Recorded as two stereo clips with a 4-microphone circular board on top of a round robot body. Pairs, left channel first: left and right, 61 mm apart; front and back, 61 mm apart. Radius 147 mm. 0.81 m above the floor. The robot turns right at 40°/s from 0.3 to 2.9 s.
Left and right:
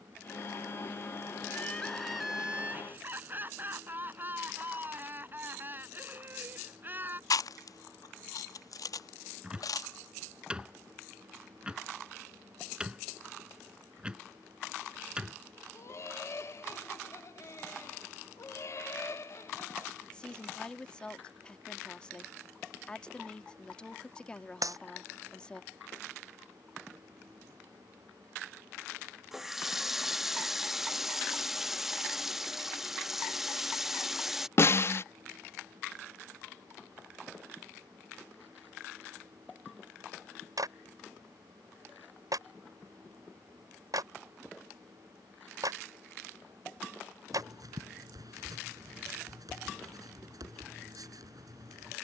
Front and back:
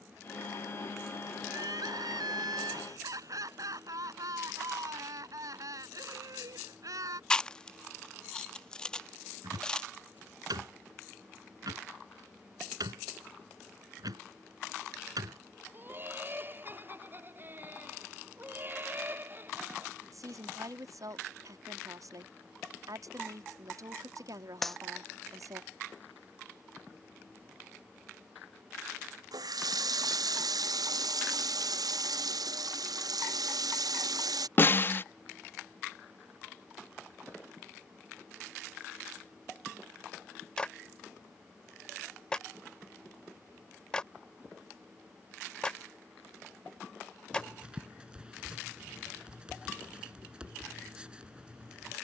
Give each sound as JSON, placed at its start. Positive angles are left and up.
{"t": 1.5, "sound": "crying", "azimuth_deg": 155}
{"t": 7.3, "sound": "chewing", "azimuth_deg": 75}
{"t": 9.4, "sound": "a cupboard door", "azimuth_deg": -165}
{"t": 15.7, "sound": "laughter", "azimuth_deg": 125}
{"t": 20.1, "sound": "a woman speaking", "azimuth_deg": 165}
{"t": 24.6, "sound": "a clap", "azimuth_deg": -85}
{"t": 29.3, "sound": "a running tap", "azimuth_deg": -175}
{"t": 34.6, "sound": "a snare drum", "azimuth_deg": 50}
{"t": 40.6, "sound": "a clap", "azimuth_deg": -80}
{"t": 47.3, "sound": "writing", "azimuth_deg": -105}